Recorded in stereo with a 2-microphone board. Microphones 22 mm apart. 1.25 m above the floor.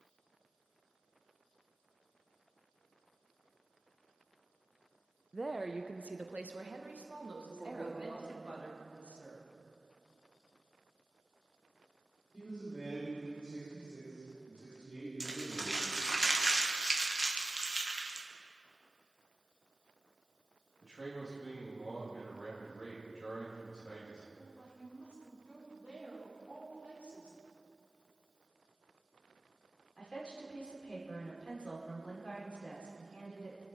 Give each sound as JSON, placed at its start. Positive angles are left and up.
{"t": 5.3, "sound": "a woman speaking", "side_deg": 5, "distance_m": 0.5}
{"t": 7.6, "sound": "a woman speaking", "side_deg": -65, "distance_m": 2.5}
{"t": 12.3, "sound": "a man speaking", "side_deg": -40, "distance_m": 4.0}
{"t": 15.2, "sound": "crumpling", "side_deg": -30, "distance_m": 1.3}
{"t": 20.8, "sound": "a man speaking", "side_deg": 25, "distance_m": 2.0}
{"t": 24.4, "sound": "a woman speaking", "side_deg": -80, "distance_m": 4.0}
{"t": 30.0, "sound": "a woman speaking", "side_deg": 55, "distance_m": 3.5}